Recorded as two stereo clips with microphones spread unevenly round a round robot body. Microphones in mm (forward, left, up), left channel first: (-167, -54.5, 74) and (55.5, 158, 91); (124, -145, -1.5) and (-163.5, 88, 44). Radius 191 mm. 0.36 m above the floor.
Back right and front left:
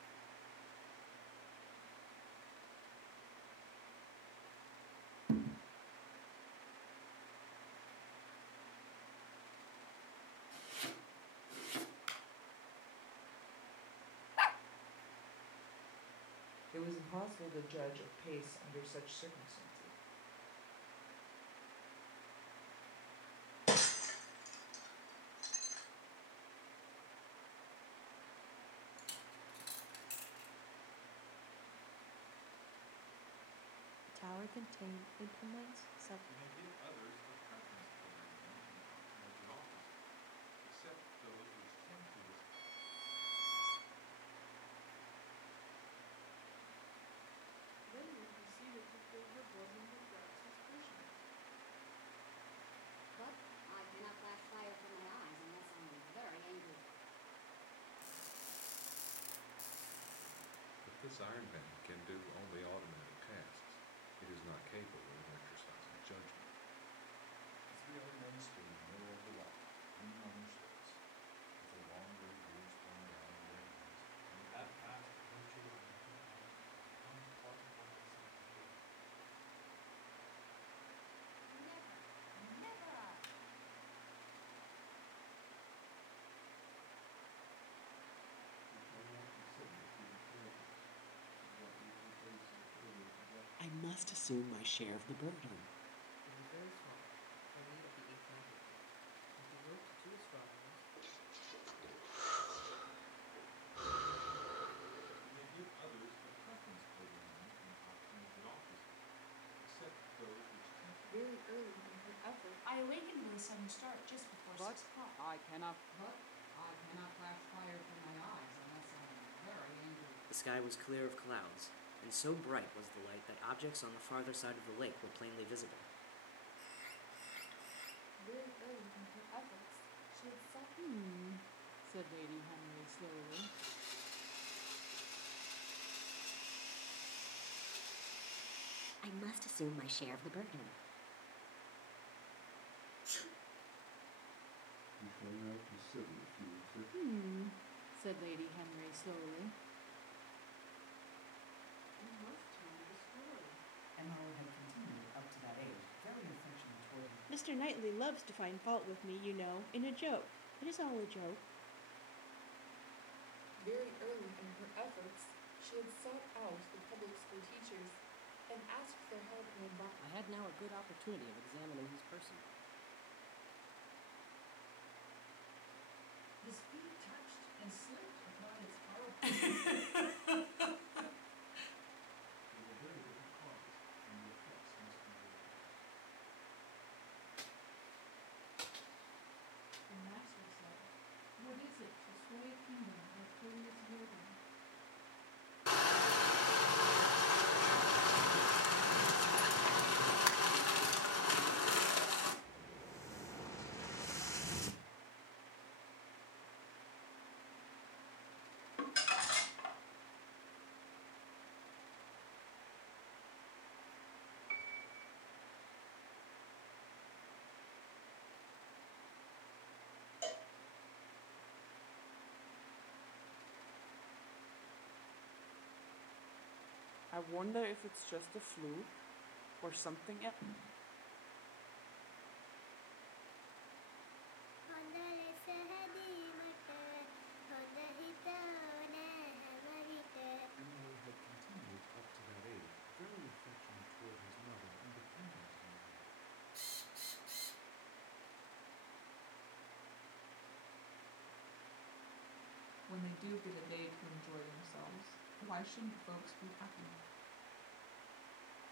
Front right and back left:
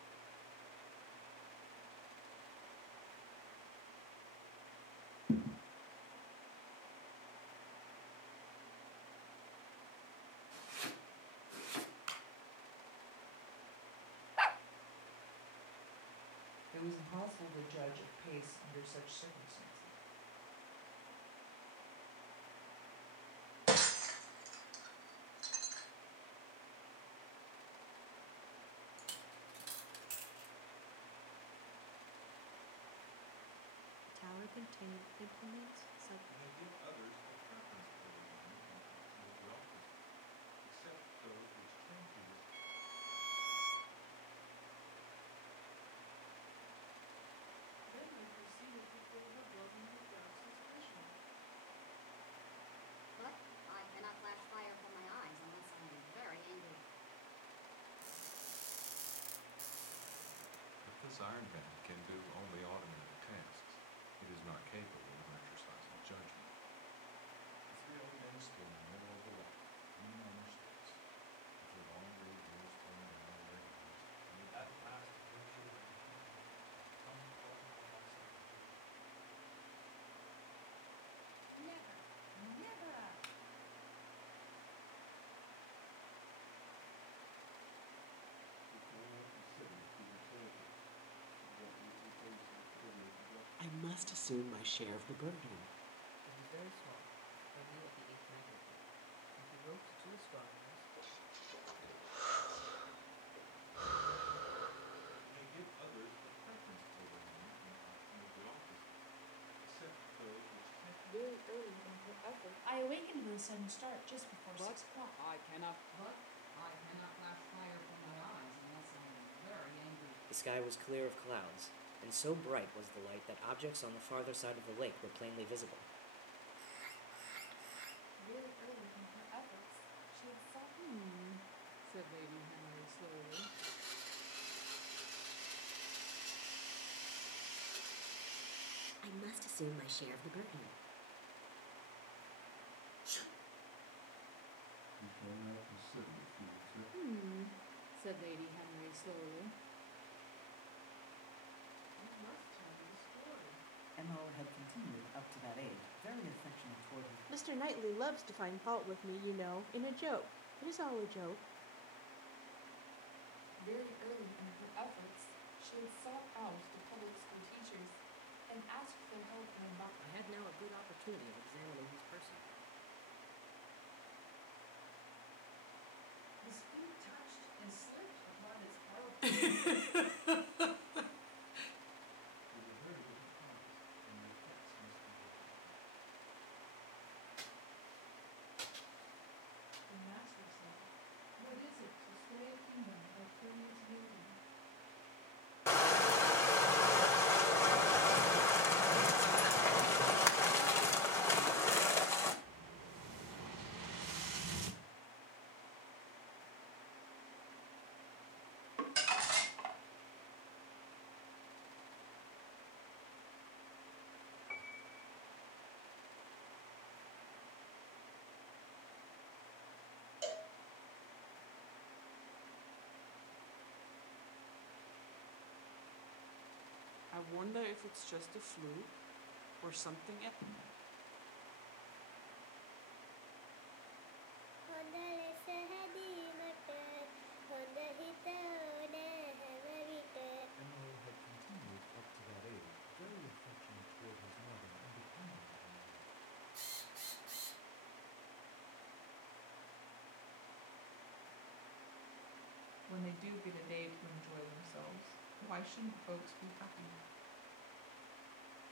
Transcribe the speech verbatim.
It was impossible to judge a pace under such circumstances. The tower contained implements such as others of preference to the office, except those which tend to this. Then we proceeded to favor building the garrison's station. But I cannot flash fire from my eyes unless I am very angry. But this Iron Man can do only automatic tasks. It is not capable of exercising judgment. The three other men stood in the middle of the rock, leaning on their swords. With their long gray beards thrown down their ears, and at last the children come up to us. Never, never! I must assume my share of the burden. It was very small, heavy at the eighth magnitude, and he wrote to two astronomers. They give others a preference for the moon and often the opposite, except those which tend very early in her effort. I awakened with a sudden start just before but six o'clock. I cannot. But I cannot flash fire from my eyes unless I am very angry. The sky was clear of clouds, and so bright was the light that objects on the farther side of the lake were plainly visible. Very early in her efforts, she had said, Hmm, said Lady Henry slowly. I must assume my share of the burden. Hmm, said Lady Henry slowly. Emma had continued up to that age very affectionate toward him. Mister Knightley loves to find fault with me, you know, in a joke. It is all a joke. Very early in her efforts, she had sought out the public school teachers and asked their help and advice. I had now a good opportunity of examining his person. His feet touched and slipped upon its powerful. What is it to sway a kingdom by courteous yielding? I wonder if it's just a fluke or something else. Emily had continued up to that age, very affectionate toward his mother and dependent on her. When they do get a day to enjoy themselves, why shouldn't folks be happy?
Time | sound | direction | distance
5.3 | a thud | 65° left | 1.1 m
10.5 | chopping | 115° left | 8 m
12.1 | a clap | 100° left | 4.5 m
14.4 | a dog barking | 130° right | 0.6 m
16.7 | a woman speaking | 140° left | 2 m
23.7 | breaking glass | 155° left | 3 m
29.0 | a dropped coin | 165° left | 3 m
34.1 | a woman speaking | 125° left | 0.8 m
36.3 | a man speaking | 130° left | 5 m
42.5 | a violin | 125° left | 7 m
47.9 | a woman speaking | 145° left | 5.5 m
53.1 | a woman speaking | 80° right | 1.7 m
58.0 | crushing | straight behind | 2.0 m
60.8 | a man speaking | straight behind | 2 m
67.7 | a man speaking | 125° left | 3.5 m
74.5 | a man speaking | 125° left | 9.5 m
81.5 | a woman speaking | 150° right | 3 m
83.2 | a clap | 125° right | 2.5 m
88.7 | a man speaking | 165° left | 4 m
93.6 | a woman speaking | 145° right | 0.8 m
96.3 | a man speaking | 165° right | 1.5 m
101.0 | breathing | 130° left | 7.5 m
105.2 | a man speaking | 150° left | 4.5 m
111.0 | a woman speaking | 50° left | 1.4 m
112.7 | a woman speaking | 145° right | 2.5 m
114.5 | a woman speaking | 65° right | 0.9 m
115.9 | a woman speaking | 145° left | 4.5 m
120.3 | a man speaking | 145° right | 1.2 m
126.6 | a bird | 155° left | 3 m
128.2 | a woman speaking | 145° left | 3 m
130.8 | a woman speaking | 100° left | 0.8 m
133.3 | a blender | 165° right | 3 m
139.0 | a woman speaking | 150° left | 1.0 m
143.1 | a sneeze | 100° left | 8 m
145.0 | a man speaking | 100° left | 6.5 m
146.9 | a woman speaking | 80° left | 0.9 m
151.9 | a woman speaking | 120° left | 7 m
154.0 | a man speaking | 120° right | 3 m
157.3 | a woman speaking | 135° right | 0.9 m
163.6 | a woman speaking | 105° left | 2.5 m
170.0 | a man speaking | 105° left | 0.9 m
176.4 | a woman speaking | 110° left | 7 m
179.2 | a giggle | 115° right | 2.5 m
182.5 | a man speaking | 105° left | 4.5 m
187.4 | footsteps | 130° left | 7.5 m
189.9 | a woman speaking | 130° left | 6.5 m
195.7 | crushing | 115° right | 1.8 m
202.4 | an explosion | 150° left | 1.6 m
208.8 | crumpling | 175° left | 3 m
214.5 | a piano | 45° left | 1.6 m
220.2 | a cowbell | 140° left | 2.5 m
227.1 | a woman speaking | 150° left | 0.9 m
230.4 | a thud | 60° right | 1.5 m
234.7 | singing | 140° right | 0.9 m
240.6 | a man speaking | 5° left | 1.5 m
246.5 | a drill | 105° left | 7.5 m
252.9 | a woman speaking | 145° left | 3 m